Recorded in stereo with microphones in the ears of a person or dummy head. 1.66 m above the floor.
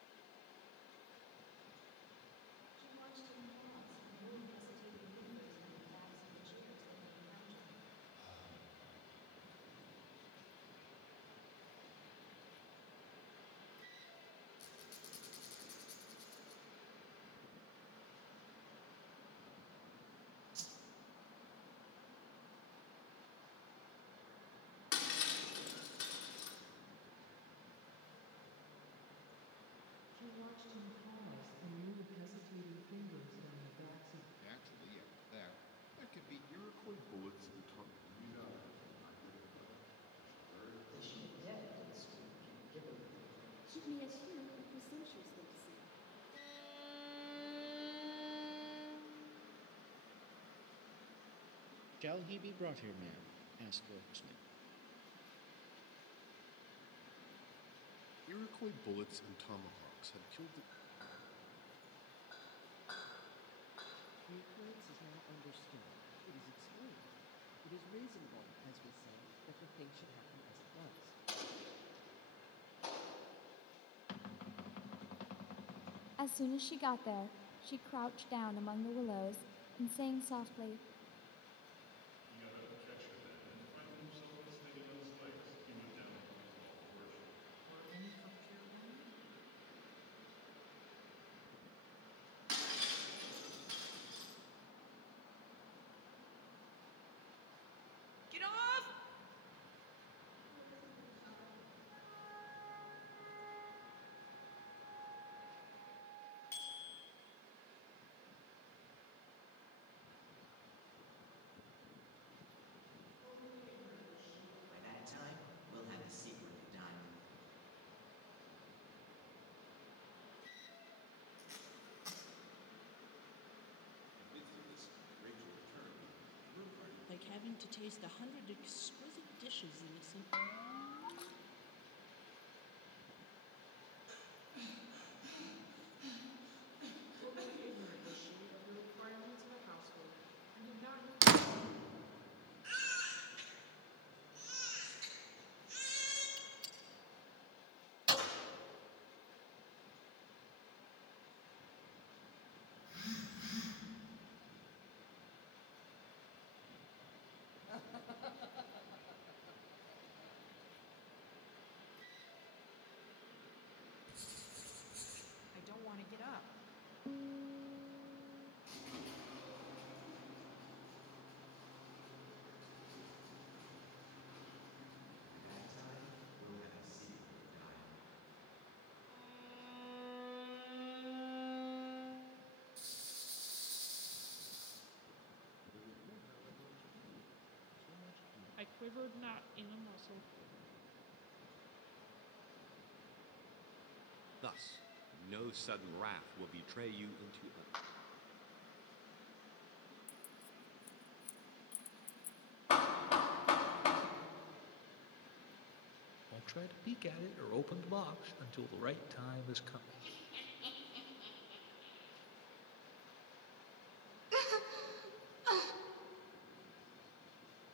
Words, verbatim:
Actually, yeah, that. That could be Iroquois bullets and tongue. You know. Is she dead? She may assume it was Century's legacy. Shall he be brought here, ma'am? Asked Orcusman. Iroquois bullets and tomahawks had killed the... The occurrence is now understood. It is explained. It is reasonable, as we say, that the thing should happen as it does. As soon as she got there, she crouched down among the willows and sang softly, Get off! By that time, we'll have the secret of the diamond. Like having to taste a hundred exquisite dishes in a simple... I don't want to get up. I quivered not in a muscle. Thus, no sudden wrath will betray you into a... Don't try to peek at it or open the box until the right time has come.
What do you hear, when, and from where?
2.8 s a woman speaking: 85° right, 5.5 m
8.2 s breathing: 45° left (ahead or behind), 3.5 m
14.6 s a squeak: 50° left (ahead or behind), 5.5 m
20.6 s a whoosh: 85° right, 1.6 m
24.9 s breaking glass: 60° left (ahead or behind), 3.5 m
30.1 s a woman speaking: 85° right, 1.8 m
34.4 s a man speaking: 60° left (ahead or behind), 1.9 m
36.5 s a man speaking: centre (ahead or behind), 1.2 m
37.9 s a man speaking: 65° left (ahead or behind), 3.5 m
40.9 s a man speaking: 15° right (ahead or behind), 5.5 m
43.7 s a woman speaking: 10° left (ahead or behind), 4 m
46.3 s a violin: centre (ahead or behind), 1.0 m
52.0 s a man speaking: 40° right (ahead or behind), 0.6 m
58.3 s a man speaking: 50° left (ahead or behind), 0.6 m
60.7 s a clink: 10° left (ahead or behind), 8 m
64.3 s a man speaking: 60° left (ahead or behind), 0.8 m
71.3 s an explosion: 35° left (ahead or behind), 5 m
74.1 s knocking: 40° left (ahead or behind), 1.3 m
76.2 s a woman speaking: 25° left (ahead or behind), 0.5 m
82.3 s a man speaking: 75° right (ahead or behind), 8.5 m
87.7 s a woman speaking: 85° right, 3 m
92.5 s breaking glass: 80° right, 5.5 m
98.3 s a shout: 55° right (ahead or behind), 1.1 m
100.5 s a woman speaking: 75° right (ahead or behind), 5 m
101.9 s a flute: 30° right (ahead or behind), 7.5 m
106.5 s a bicycle bell: 15° left (ahead or behind), 3.5 m
113.2 s a woman speaking: 5° left (ahead or behind), 10 m
114.7 s a man speaking: 70° right (ahead or behind), 4.5 m
121.4 s tape being pulled: 10° right (ahead or behind), 2.5 m
124.2 s a man speaking: 75° right (ahead or behind), 3.5 m
127.1 s a woman speaking: 45° left (ahead or behind), 1.1 m
130.3 s a bell: 30° left (ahead or behind), 0.7 m
134.1 s breathing: 75° right (ahead or behind), 3 m
137.2 s a woman speaking: 55° right (ahead or behind), 2.5 m
141.2 s a door slam: 60° right (ahead or behind), 0.8 m
142.6 s a baby crying: 80° right, 5.5 m
146.4 s a gunshot: 20° right (ahead or behind), 3.5 m
152.8 s a phone buzzing: 20° right (ahead or behind), 8 m
157.7 s laughter: 50° left (ahead or behind), 1.9 m
164.1 s writing: 45° right (ahead or behind), 3.5 m
165.5 s a woman speaking: 60° left (ahead or behind), 1.1 m
167.1 s a guitar: 20° right (ahead or behind), 1.5 m
168.6 s a squeak: 10° right (ahead or behind), 6 m
175.3 s a man speaking: 85° right, 5 m
179.1 s a violin: 5° right (ahead or behind), 1.9 m
182.8 s a rattle: 65° right (ahead or behind), 4.5 m
185.7 s a man speaking: 10° right (ahead or behind), 1.7 m
188.6 s a woman speaking: 40° right (ahead or behind), 0.5 m
194.4 s a man speaking: 55° right (ahead or behind), 0.6 m
197.7 s a clap: centre (ahead or behind), 3.5 m
200.1 s keys jangling: 45° left (ahead or behind), 1.1 m
202.7 s hammering: 35° left (ahead or behind), 1.8 m
206.3 s a man speaking: 80° left, 0.8 m
209.9 s laughter: 25° left (ahead or behind), 3.5 m
214.3 s a gasp: 85° right, 1.1 m